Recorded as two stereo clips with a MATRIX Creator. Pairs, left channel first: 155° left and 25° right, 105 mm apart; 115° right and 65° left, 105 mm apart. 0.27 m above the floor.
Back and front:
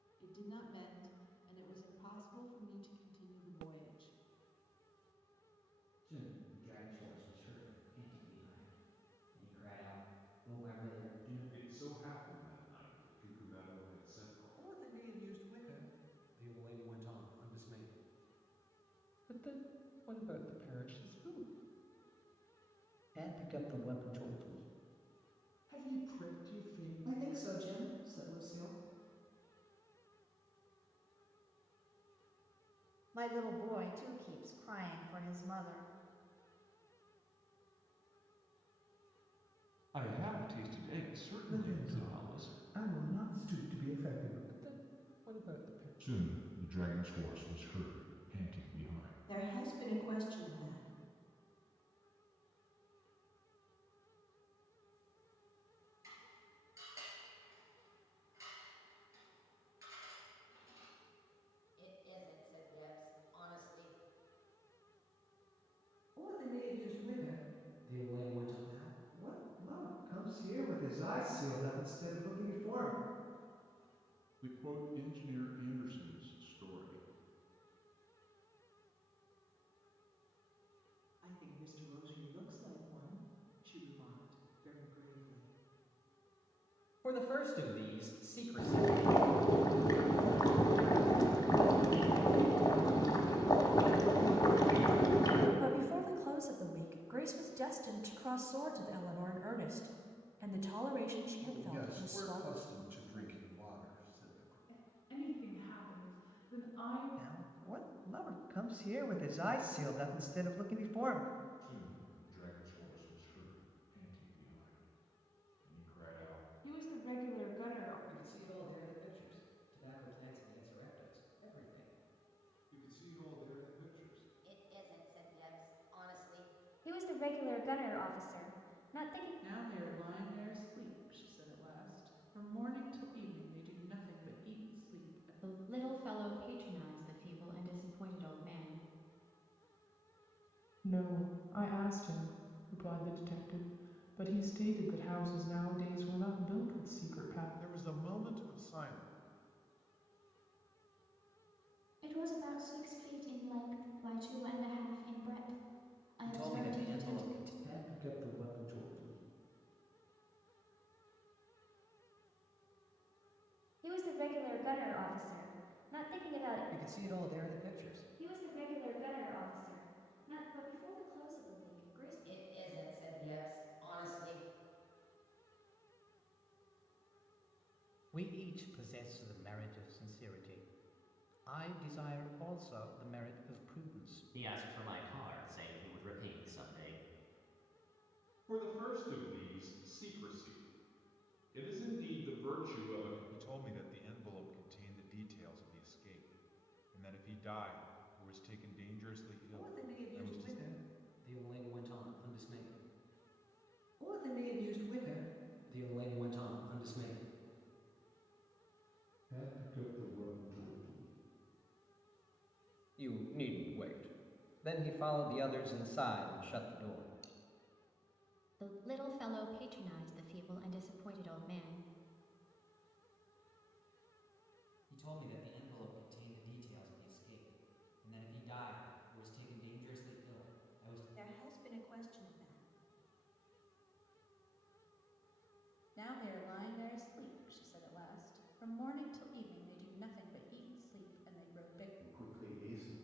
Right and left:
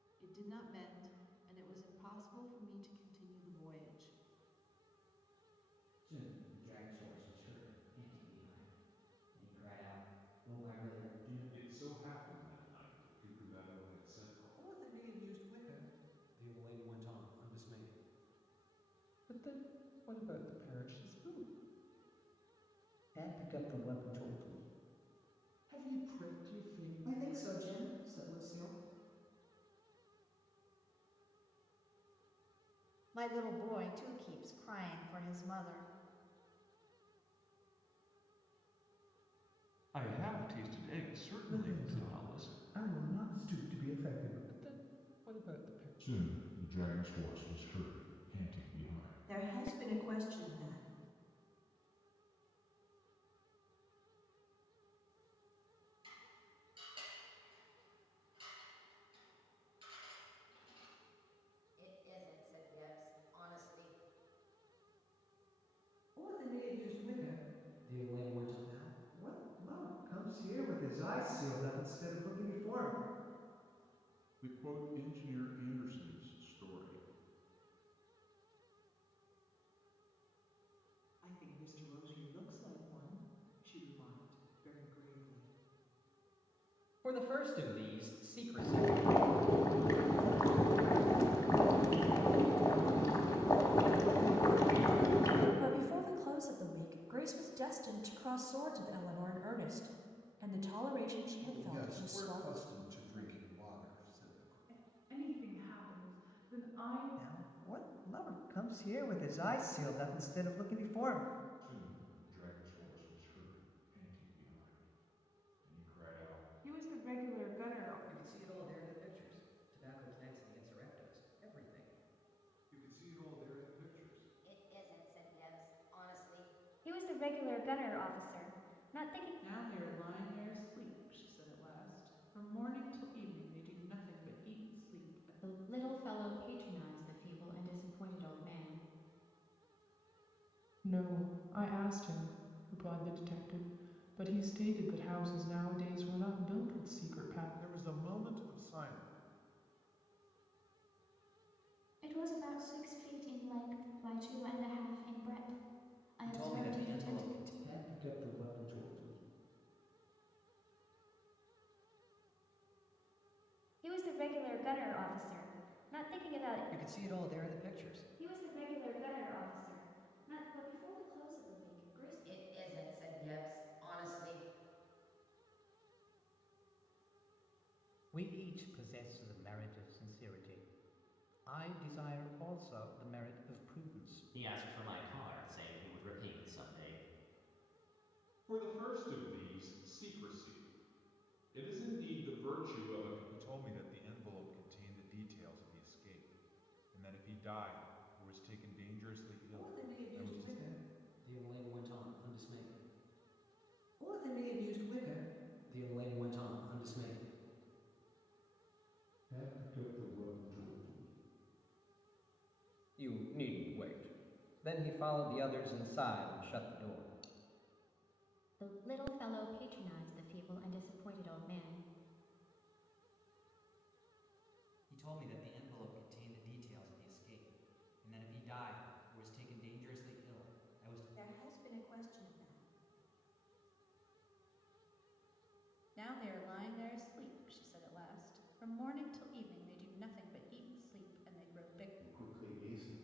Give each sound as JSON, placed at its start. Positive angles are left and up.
{"t": 0.2, "sound": "a woman speaking", "azimuth_deg": 155, "distance_m": 1.7}
{"t": 6.0, "sound": "a man speaking", "azimuth_deg": 70, "distance_m": 3.0}
{"t": 11.5, "sound": "a man speaking", "azimuth_deg": 80, "distance_m": 3.0}
{"t": 14.6, "sound": "a man speaking", "azimuth_deg": 30, "distance_m": 1.9}
{"t": 19.3, "sound": "a woman speaking", "azimuth_deg": -140, "distance_m": 1.2}
{"t": 23.1, "sound": "a man speaking", "azimuth_deg": -100, "distance_m": 1.4}
{"t": 25.7, "sound": "a woman speaking", "azimuth_deg": 110, "distance_m": 3.0}
{"t": 27.1, "sound": "a woman speaking", "azimuth_deg": 15, "distance_m": 2.0}
{"t": 33.1, "sound": "a woman speaking", "azimuth_deg": -20, "distance_m": 1.0}
{"t": 39.9, "sound": "a man speaking", "azimuth_deg": -10, "distance_m": 1.5}
{"t": 41.5, "sound": "a man speaking", "azimuth_deg": 20, "distance_m": 1.7}
{"t": 44.5, "sound": "a woman speaking", "azimuth_deg": -15, "distance_m": 1.2}
{"t": 46.0, "sound": "a man speaking", "azimuth_deg": -90, "distance_m": 1.8}
{"t": 49.3, "sound": "a woman speaking", "azimuth_deg": 145, "distance_m": 2.5}
{"t": 56.0, "sound": "dishes clattering", "azimuth_deg": 35, "distance_m": 3.5}
{"t": 61.8, "sound": "a woman speaking", "azimuth_deg": 125, "distance_m": 2.5}
{"t": 66.2, "sound": "a man speaking", "azimuth_deg": 20, "distance_m": 1.9}
{"t": 68.7, "sound": "a man speaking", "azimuth_deg": 5, "distance_m": 2.5}
{"t": 74.4, "sound": "a man speaking", "azimuth_deg": 10, "distance_m": 2.0}
{"t": 81.2, "sound": "a woman speaking", "azimuth_deg": -45, "distance_m": 3.0}
{"t": 87.0, "sound": "a man speaking", "azimuth_deg": 125, "distance_m": 1.1}
{"t": 88.6, "sound": "boiling", "azimuth_deg": -165, "distance_m": 1.2}
{"t": 95.6, "sound": "a woman speaking", "azimuth_deg": 30, "distance_m": 1.2}
{"t": 101.4, "sound": "a man speaking", "azimuth_deg": 40, "distance_m": 2.0}
{"t": 104.7, "sound": "a woman speaking", "azimuth_deg": 120, "distance_m": 3.5}
{"t": 107.2, "sound": "a man speaking", "azimuth_deg": -80, "distance_m": 1.0}
{"t": 111.6, "sound": "a man speaking", "azimuth_deg": 110, "distance_m": 3.5}
{"t": 116.6, "sound": "a woman speaking", "azimuth_deg": 130, "distance_m": 1.8}
{"t": 118.1, "sound": "a man speaking", "azimuth_deg": 145, "distance_m": 3.5}
{"t": 122.7, "sound": "a man speaking", "azimuth_deg": 135, "distance_m": 3.0}
{"t": 124.4, "sound": "a woman speaking", "azimuth_deg": -50, "distance_m": 2.0}
{"t": 126.8, "sound": "a woman speaking", "azimuth_deg": -170, "distance_m": 1.2}
{"t": 129.4, "sound": "a woman speaking", "azimuth_deg": -40, "distance_m": 2.5}
{"t": 135.4, "sound": "a woman speaking", "azimuth_deg": -75, "distance_m": 1.3}
{"t": 140.8, "sound": "a woman speaking", "azimuth_deg": 135, "distance_m": 1.2}
{"t": 147.6, "sound": "a man speaking", "azimuth_deg": 100, "distance_m": 1.0}
{"t": 152.0, "sound": "a woman speaking", "azimuth_deg": -10, "distance_m": 2.5}
{"t": 156.2, "sound": "a man speaking", "azimuth_deg": -70, "distance_m": 1.7}
{"t": 157.6, "sound": "a man speaking", "azimuth_deg": 35, "distance_m": 3.0}
{"t": 163.8, "sound": "a woman speaking", "azimuth_deg": -15, "distance_m": 1.3}
{"t": 166.7, "sound": "a man speaking", "azimuth_deg": -25, "distance_m": 1.0}
{"t": 168.2, "sound": "a woman speaking", "azimuth_deg": 0, "distance_m": 2.5}
{"t": 170.5, "sound": "a woman speaking", "azimuth_deg": 30, "distance_m": 3.5}
{"t": 172.2, "sound": "a woman speaking", "azimuth_deg": 145, "distance_m": 3.5}
{"t": 178.1, "sound": "a man speaking", "azimuth_deg": -150, "distance_m": 0.9}
{"t": 184.3, "sound": "a man speaking", "azimuth_deg": 30, "distance_m": 1.6}
{"t": 188.5, "sound": "a man speaking", "azimuth_deg": 25, "distance_m": 3.5}
{"t": 193.3, "sound": "a man speaking", "azimuth_deg": 95, "distance_m": 1.0}
{"t": 199.5, "sound": "a man speaking", "azimuth_deg": 80, "distance_m": 2.0}
{"t": 204.0, "sound": "a man speaking", "azimuth_deg": 15, "distance_m": 3.0}
{"t": 209.3, "sound": "a man speaking", "azimuth_deg": 30, "distance_m": 2.0}
{"t": 213.0, "sound": "a man speaking", "azimuth_deg": -150, "distance_m": 1.0}
{"t": 217.2, "sound": "a dropped coin", "azimuth_deg": -140, "distance_m": 0.7}
{"t": 218.6, "sound": "a woman speaking", "azimuth_deg": -105, "distance_m": 1.1}
{"t": 224.9, "sound": "a man speaking", "azimuth_deg": 160, "distance_m": 2.5}
{"t": 231.2, "sound": "a woman speaking", "azimuth_deg": -125, "distance_m": 1.5}
{"t": 236.0, "sound": "a woman speaking", "azimuth_deg": 165, "distance_m": 1.3}
{"t": 242.0, "sound": "a man speaking", "azimuth_deg": 35, "distance_m": 3.0}